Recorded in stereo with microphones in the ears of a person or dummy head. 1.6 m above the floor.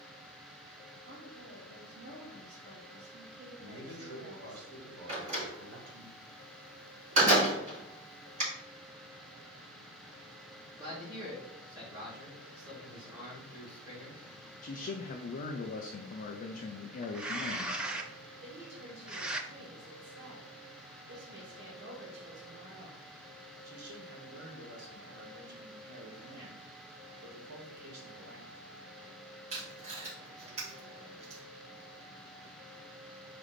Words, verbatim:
Glad to hear it, said Roger, slipping his arm through his fingers. You should have learned a lesson from our adventure in the air with mine. Then he turned to his screens instead. This may stand over to us tomorrow. You should have learned a lesson from our adventure in the air with man, or the qualification of life.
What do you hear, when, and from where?
1.1 s a woman speaking: 50° right (ahead or behind), 1.9 m
3.6 s a man speaking: 55° right (ahead or behind), 3 m
5.1 s a door slam: 45° right (ahead or behind), 3.5 m
10.8 s a man speaking: 25° right (ahead or behind), 3 m
14.6 s a man speaking: 45° left (ahead or behind), 0.5 m
17.0 s tearing paper: centre (ahead or behind), 0.7 m
18.4 s a woman speaking: 65° right (ahead or behind), 2.5 m
23.6 s a man speaking: 65° right (ahead or behind), 2 m
29.5 s tape being pulled: 40° right (ahead or behind), 2 m